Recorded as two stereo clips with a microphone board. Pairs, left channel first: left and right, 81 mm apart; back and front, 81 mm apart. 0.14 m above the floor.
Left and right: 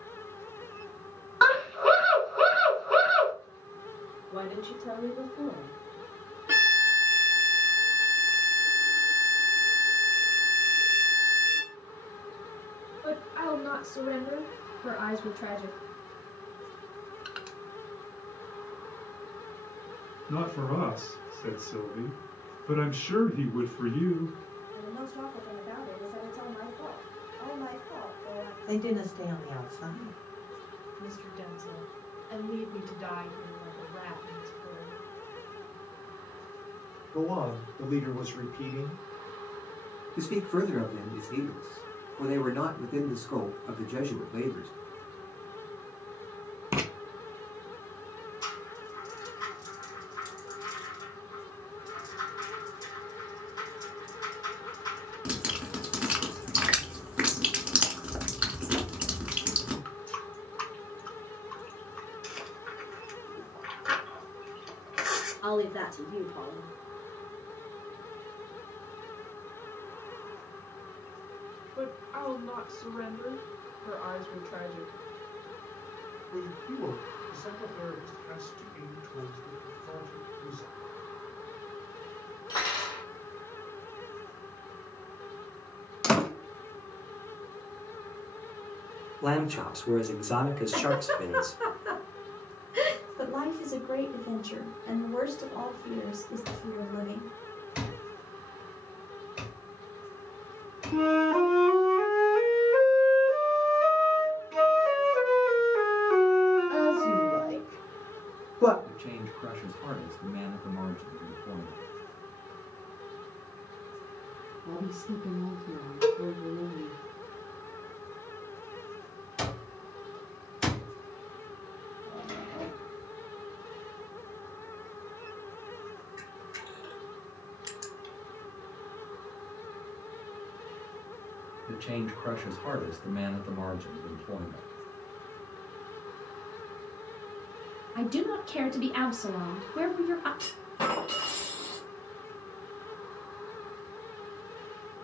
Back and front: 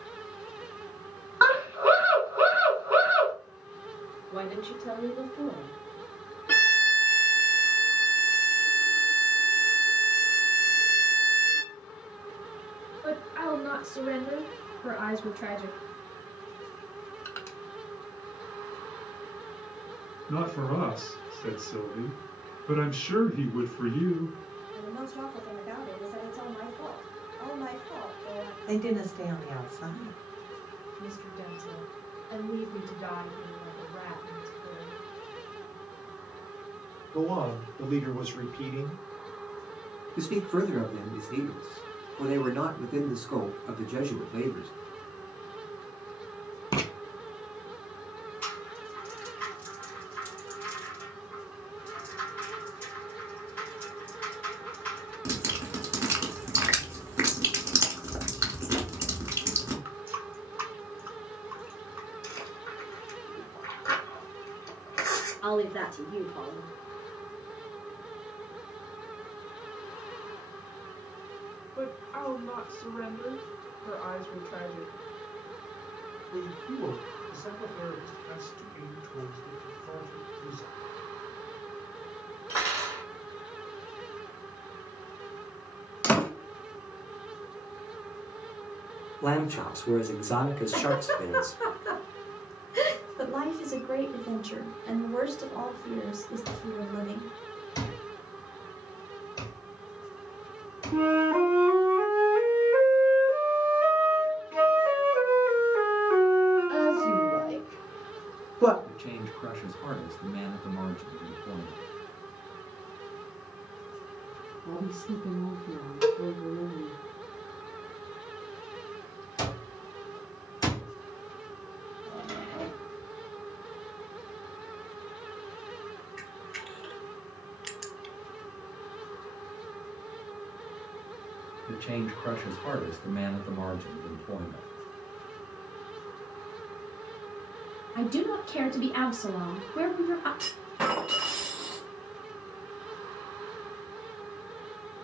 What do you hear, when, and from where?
1.4 s a scream: 15° left, 1.7 m
4.3 s a woman speaking: 95° left, 2 m
6.5 s a violin: 130° right, 0.6 m
13.0 s a woman speaking: 80° left, 2.5 m
17.2 s crushing: 160° right, 0.7 m
20.3 s a man speaking: 115° left, 1.1 m
24.8 s a woman speaking: 85° left, 2.5 m
28.7 s a woman speaking: 95° left, 3 m
31.0 s a woman speaking: 165° left, 2 m
37.1 s a man speaking: 110° left, 2.5 m
40.2 s a man speaking: 65° left, 1.3 m
46.7 s writing: 145° right, 0.8 m
48.4 s a rattle: 110° left, 2.5 m
55.2 s dripping: 25° right, 0.9 m
59.9 s a running tap: 30° left, 1.0 m
62.2 s chewing: 170° right, 1.4 m
65.4 s a woman speaking: 115° left, 1.9 m
71.8 s a woman speaking: 155° left, 1.0 m
76.3 s a man speaking: 45° left, 1.6 m
82.5 s cutlery clinking: 110° left, 2.5 m
86.0 s a door slam: 155° left, 0.9 m
89.2 s a man speaking: 170° left, 1.4 m
90.7 s a giggle: 145° right, 1.1 m
93.2 s a woman speaking: 80° left, 2 m
96.5 s an alarm clock: 165° right, 1.4 m
100.9 s a flute: straight ahead, 0.7 m
106.7 s a woman speaking: 80° left, 1.7 m
108.8 s a man speaking: 90° right, 1.3 m
114.7 s a woman speaking: 135° right, 1.5 m
116.0 s a cowbell: 75° left, 1.9 m
119.4 s an alarm clock: 170° left, 1.4 m
122.0 s a drawer: 90° left, 2.5 m
126.2 s a camera shutter: 90° right, 0.9 m
131.7 s a man speaking: 155° right, 1.3 m
137.9 s a woman speaking: 165° right, 1.2 m
140.4 s a clunk: 80° left, 2.5 m